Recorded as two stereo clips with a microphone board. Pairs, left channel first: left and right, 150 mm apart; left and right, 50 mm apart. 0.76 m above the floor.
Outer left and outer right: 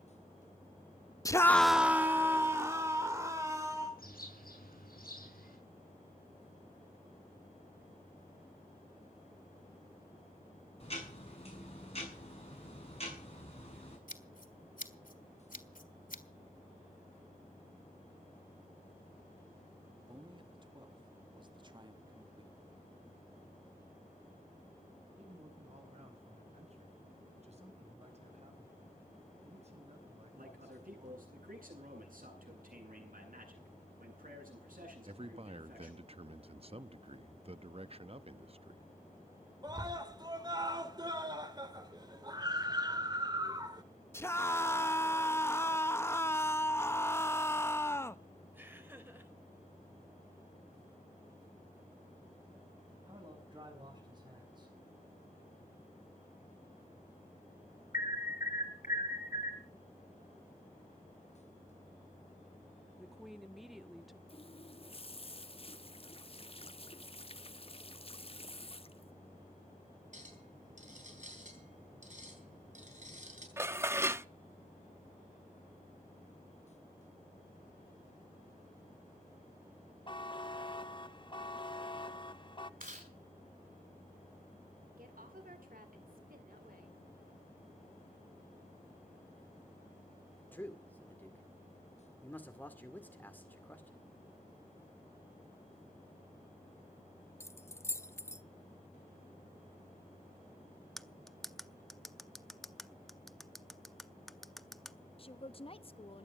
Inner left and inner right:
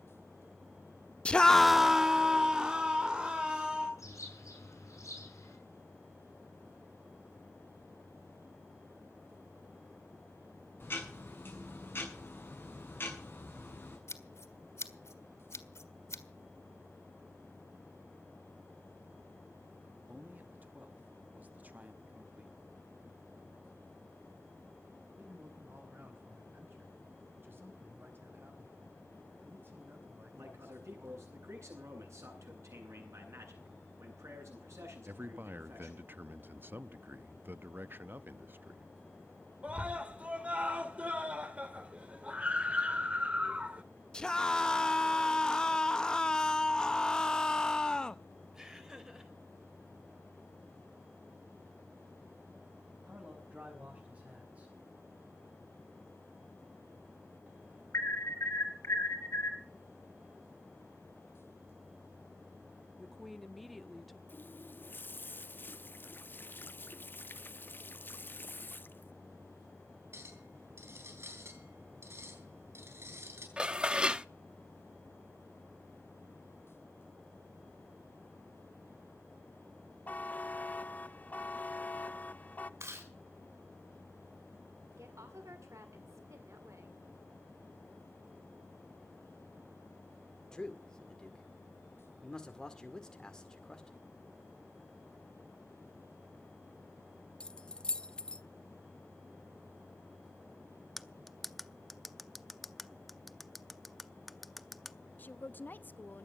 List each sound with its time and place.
1.2 s a scream: 20° left (ahead or behind), 0.5 m; by 3.9 s 20° right (ahead or behind), 3 m
4.0 s a bird: 80° left, 6.5 m
10.8 s ticking: 45° left (ahead or behind), 8 m
14.1 s scissors: 65° left (ahead or behind), 1.7 m
20.1 s a man speaking: 35° right (ahead or behind), 1.6 m
25.2 s a man speaking: 45° right (ahead or behind), 5.5 m
30.3 s a man speaking: 70° right (ahead or behind), 9.5 m
35.1 s a man speaking: 40° right (ahead or behind), 0.7 m
39.6 s a scream: 25° right (ahead or behind), 2 m
44.1 s a scream: 15° left (ahead or behind), 0.9 m
48.5 s laughter: 15° right (ahead or behind), 4 m
53.1 s a man speaking: 35° right (ahead or behind), 5.5 m
57.9 s an alarm: 65° left (ahead or behind), 3 m
63.0 s a woman speaking: centre (ahead or behind), 1.1 m
64.3 s a running tap: 40° left (ahead or behind), 0.7 m
70.1 s a clink: 55° right (ahead or behind), 6.5 m
73.6 s dishes clattering: 15° right (ahead or behind), 0.6 m
80.1 s a buzzer: 35° left (ahead or behind), 0.7 m
82.8 s chewing: 65° right (ahead or behind), 8.5 m
85.0 s a woman speaking: 75° right (ahead or behind), 2.5 m
90.5 s a man speaking: 10° left (ahead or behind), 2.0 m
97.4 s keys jangling: 15° left (ahead or behind), 0.5 m
101.0 s cutlery clinking: centre (ahead or behind), 0.6 m
105.2 s a woman speaking: 40° left (ahead or behind), 0.7 m